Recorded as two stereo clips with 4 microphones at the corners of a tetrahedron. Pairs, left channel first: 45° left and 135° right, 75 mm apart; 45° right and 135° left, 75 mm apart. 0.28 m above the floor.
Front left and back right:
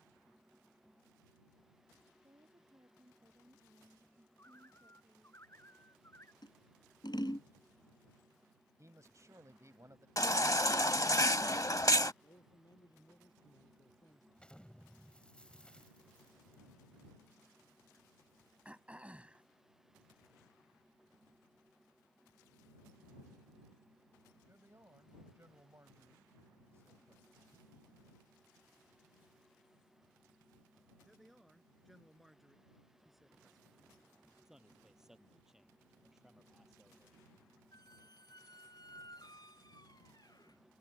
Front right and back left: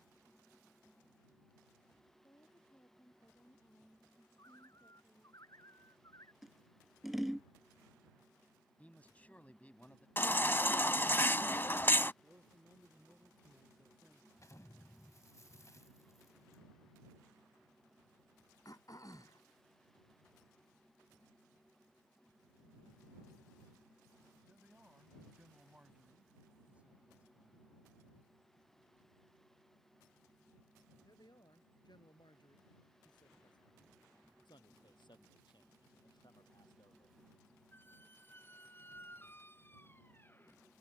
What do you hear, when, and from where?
2.2 s a woman speaking: 100° right
4.4 s a bird: 5° right
6.4 s scissors: 50° left
8.8 s a man speaking: 110° right
10.2 s a baby crying: 10° left
12.2 s a man speaking: 75° left
14.4 s an explosion: 25° right
18.6 s throat clearing: 65° right
24.5 s a man speaking: 160° right
31.1 s a man speaking: 45° right
34.5 s a man speaking: 50° right
37.7 s a squeak: 15° left